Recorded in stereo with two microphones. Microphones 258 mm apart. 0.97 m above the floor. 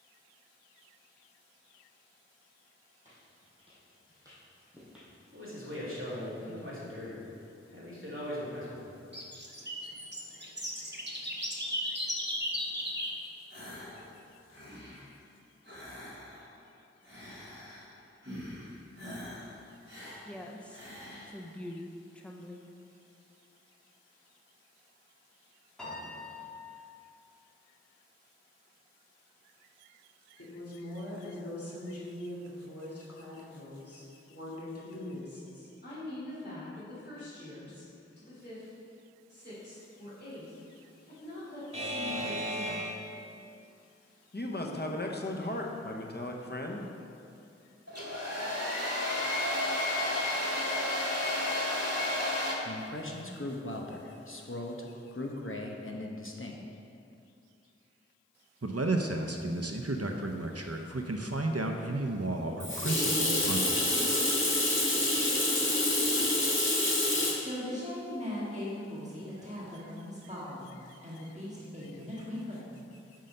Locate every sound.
3.0 s footsteps: 30° right (ahead or behind), 3 m; by 5.1 s centre (ahead or behind), 2.5 m
5.3 s a man speaking: 55° right (ahead or behind), 2.5 m
9.1 s a bird: 45° right (ahead or behind), 0.8 m
13.5 s a gasp: 45° right (ahead or behind), 2.5 m
20.2 s a woman speaking: 5° left (ahead or behind), 0.6 m
25.8 s a piano: centre (ahead or behind), 2.5 m
30.4 s a woman speaking: 65° left (ahead or behind), 1.9 m
35.8 s a woman speaking: 40° left (ahead or behind), 3 m
41.7 s a buzzer: 25° right (ahead or behind), 1.1 m
44.3 s a man speaking: 40° left (ahead or behind), 0.8 m
47.9 s a hair dryer: 70° right (ahead or behind), 1.2 m
52.6 s a man speaking: 50° left (ahead or behind), 0.8 m
58.6 s a man speaking: 65° right (ahead or behind), 0.5 m
62.6 s a running tap: 50° left (ahead or behind), 1.3 m
67.4 s a woman speaking: 25° right (ahead or behind), 1.4 m